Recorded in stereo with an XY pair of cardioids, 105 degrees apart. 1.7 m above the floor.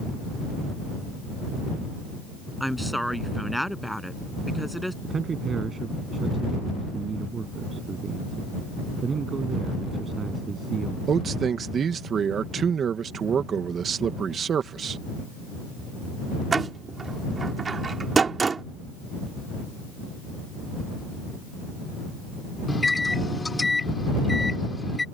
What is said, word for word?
I'm sorry you found out about it, because it is... Country Parish of Chartier is in need of workers for the answer. Let him go there and exercise his zeal. Oates thinks these three are too nervous to work over this slippery surface.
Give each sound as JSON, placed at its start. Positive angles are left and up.
{"t": 2.6, "sound": "a woman speaking", "azimuth_deg": 0}
{"t": 5.0, "sound": "a man speaking", "azimuth_deg": -40}
{"t": 11.1, "sound": "a man speaking", "azimuth_deg": -50}
{"t": 16.5, "sound": "a door slam", "azimuth_deg": -35}
{"t": 22.7, "sound": "a microwave", "azimuth_deg": 20}